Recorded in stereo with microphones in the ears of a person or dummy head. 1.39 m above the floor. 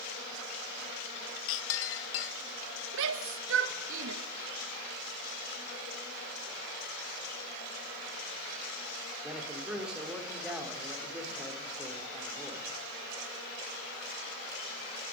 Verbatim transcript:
Dennis and Bruce are working down to let the discard stay on board.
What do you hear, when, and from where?
1.5 s a clink: 65° left (ahead or behind), 0.9 m
2.9 s a shout: 75° right (ahead or behind), 1.5 m
9.2 s a man speaking: 10° right (ahead or behind), 3.5 m